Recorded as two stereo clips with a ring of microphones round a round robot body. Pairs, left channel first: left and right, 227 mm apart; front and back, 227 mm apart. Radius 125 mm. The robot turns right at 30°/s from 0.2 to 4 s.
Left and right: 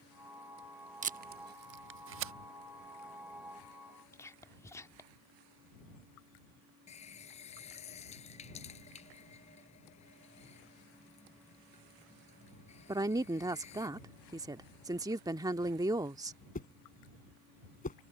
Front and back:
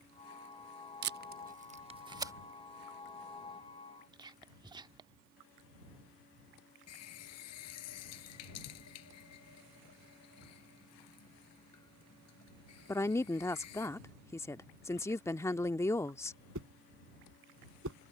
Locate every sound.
1.0 s tape being pulled: 145° right; by 2.3 s 105° right
4.1 s whispering: 150° left
6.9 s a running tap: 25° left
12.9 s a woman speaking: 55° right
16.6 s a whoosh: 140° left